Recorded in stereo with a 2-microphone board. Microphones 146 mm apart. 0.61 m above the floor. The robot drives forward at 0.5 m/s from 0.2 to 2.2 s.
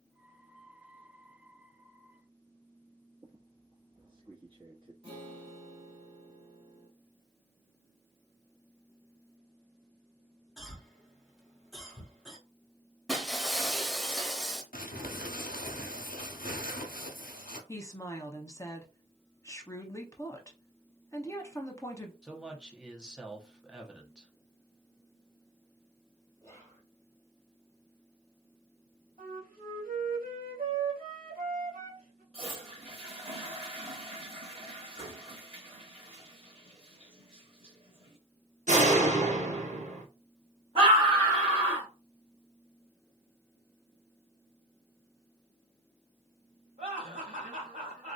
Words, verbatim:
Squeaky chair too. He smiled and said, "Shrewdly put. And yet from the point of..." So much is self-evident.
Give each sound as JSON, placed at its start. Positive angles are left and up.
{"t": 3.2, "sound": "a squeak", "side_deg": -35, "distance_m": 2.0}
{"t": 5.0, "sound": "a guitar", "side_deg": -50, "distance_m": 1.7}
{"t": 10.6, "sound": "a cough", "side_deg": 0, "distance_m": 1.8}
{"t": 13.1, "sound": "breaking glass", "side_deg": 0, "distance_m": 1.0}
{"t": 14.7, "sound": "crumpling", "side_deg": 85, "distance_m": 0.7}
{"t": 17.7, "sound": "a woman speaking", "side_deg": 20, "distance_m": 0.6}
{"t": 22.2, "sound": "a man speaking", "side_deg": -5, "distance_m": 0.7}
{"t": 26.4, "sound": "whispering", "side_deg": 25, "distance_m": 1.1}
{"t": 29.2, "sound": "a flute", "side_deg": -70, "distance_m": 1.1}
{"t": 32.3, "sound": "a toilet flushing", "side_deg": -40, "distance_m": 0.8}
{"t": 38.7, "sound": "a door slam", "side_deg": -55, "distance_m": 1.0}
{"t": 40.8, "sound": "a scream", "side_deg": -35, "distance_m": 1.8}
{"t": 46.8, "sound": "laughter", "side_deg": -60, "distance_m": 1.6}